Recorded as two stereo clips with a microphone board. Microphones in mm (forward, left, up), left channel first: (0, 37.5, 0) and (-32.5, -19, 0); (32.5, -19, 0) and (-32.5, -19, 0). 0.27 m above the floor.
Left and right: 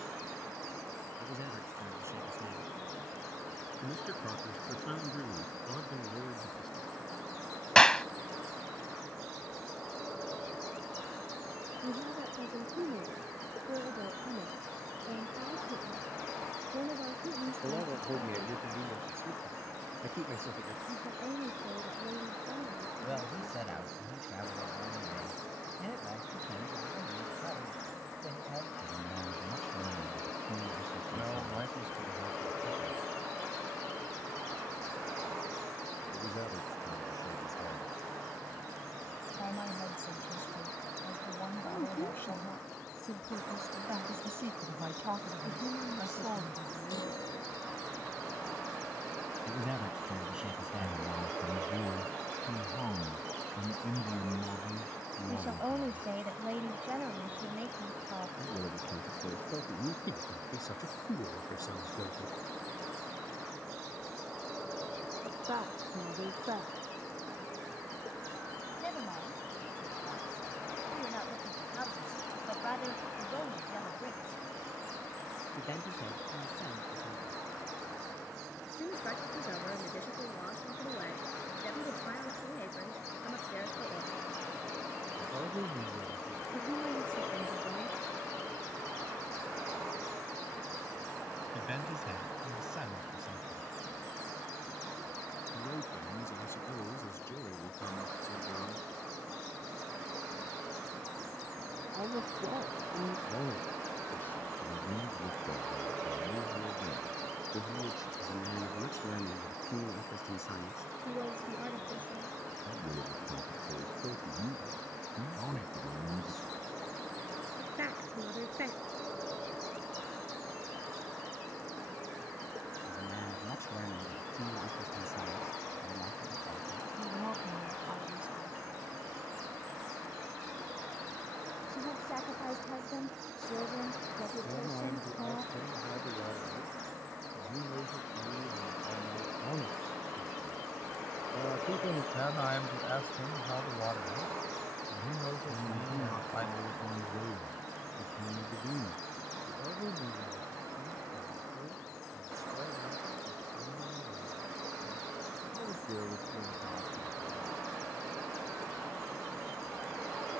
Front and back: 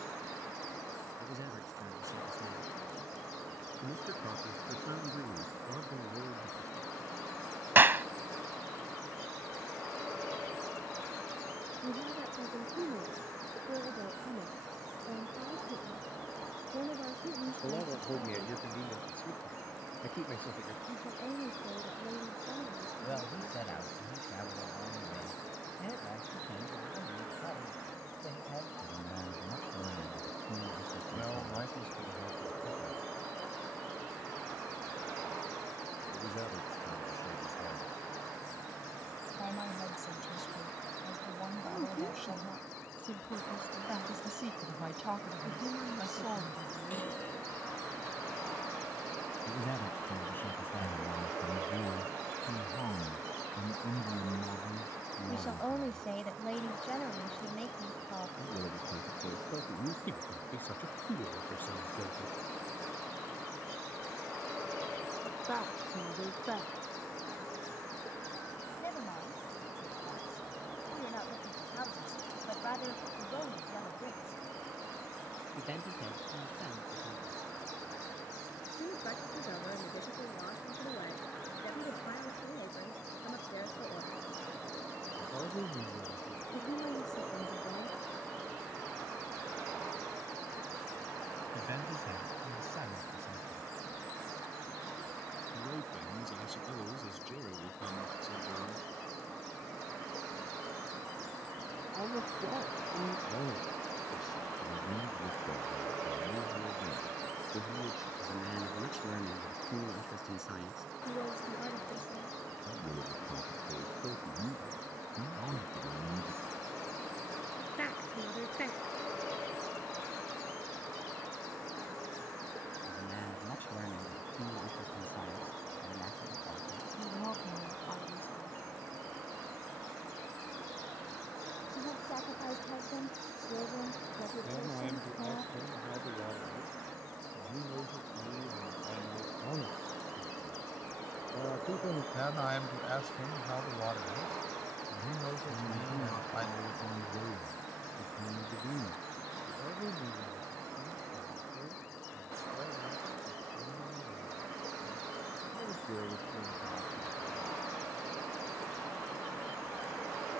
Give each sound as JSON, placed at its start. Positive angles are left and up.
{"t": 1.2, "sound": "a man speaking", "azimuth_deg": -160}
{"t": 3.8, "sound": "a man speaking", "azimuth_deg": 140}
{"t": 7.8, "sound": "a clap", "azimuth_deg": 135}
{"t": 11.8, "sound": "a woman speaking", "azimuth_deg": -145}
{"t": 17.5, "sound": "a man speaking", "azimuth_deg": -70}
{"t": 20.9, "sound": "a woman speaking", "azimuth_deg": -100}
{"t": 23.0, "sound": "a man speaking", "azimuth_deg": -40}
{"t": 28.8, "sound": "a man speaking", "azimuth_deg": -20}
{"t": 31.1, "sound": "a man speaking", "azimuth_deg": -60}
{"t": 36.1, "sound": "a man speaking", "azimuth_deg": 35}
{"t": 39.4, "sound": "a woman speaking", "azimuth_deg": 95}
{"t": 41.6, "sound": "a woman speaking", "azimuth_deg": 55}
{"t": 43.9, "sound": "a woman speaking", "azimuth_deg": -105}
{"t": 45.4, "sound": "a woman speaking", "azimuth_deg": 90}
{"t": 46.9, "sound": "a chime", "azimuth_deg": 65}
{"t": 49.5, "sound": "a man speaking", "azimuth_deg": -50}
{"t": 50.8, "sound": "a man speaking", "azimuth_deg": -5}
{"t": 55.3, "sound": "a woman speaking", "azimuth_deg": -75}
{"t": 58.4, "sound": "a man speaking", "azimuth_deg": -5}
{"t": 60.1, "sound": "a man speaking", "azimuth_deg": 60}
{"t": 65.2, "sound": "a woman speaking", "azimuth_deg": -95}
{"t": 68.8, "sound": "a woman speaking", "azimuth_deg": -10}
{"t": 75.6, "sound": "a man speaking", "azimuth_deg": 110}
{"t": 78.7, "sound": "a woman speaking", "azimuth_deg": 5}
{"t": 85.2, "sound": "a man speaking", "azimuth_deg": -70}
{"t": 86.5, "sound": "a woman speaking", "azimuth_deg": -15}
{"t": 91.5, "sound": "a man speaking", "azimuth_deg": 165}
{"t": 95.5, "sound": "a man speaking", "azimuth_deg": 95}
{"t": 101.9, "sound": "a woman speaking", "azimuth_deg": -135}
{"t": 103.3, "sound": "a man speaking", "azimuth_deg": 0}
{"t": 104.6, "sound": "a man speaking", "azimuth_deg": 30}
{"t": 108.2, "sound": "a man speaking", "azimuth_deg": 100}
{"t": 111.0, "sound": "a woman speaking", "azimuth_deg": -55}
{"t": 112.7, "sound": "a man speaking", "azimuth_deg": -115}
{"t": 115.3, "sound": "a man speaking", "azimuth_deg": 145}
{"t": 117.6, "sound": "a woman speaking", "azimuth_deg": -70}
{"t": 122.9, "sound": "a man speaking", "azimuth_deg": 50}
{"t": 127.0, "sound": "a woman speaking", "azimuth_deg": -55}
{"t": 131.7, "sound": "a woman speaking", "azimuth_deg": -20}
{"t": 134.4, "sound": "a man speaking", "azimuth_deg": 100}
{"t": 139.4, "sound": "a man speaking", "azimuth_deg": 35}
{"t": 142.1, "sound": "a man speaking", "azimuth_deg": 75}
{"t": 145.5, "sound": "a man speaking", "azimuth_deg": 5}
{"t": 149.5, "sound": "a man speaking", "azimuth_deg": -145}
{"t": 155.5, "sound": "a man speaking", "azimuth_deg": -75}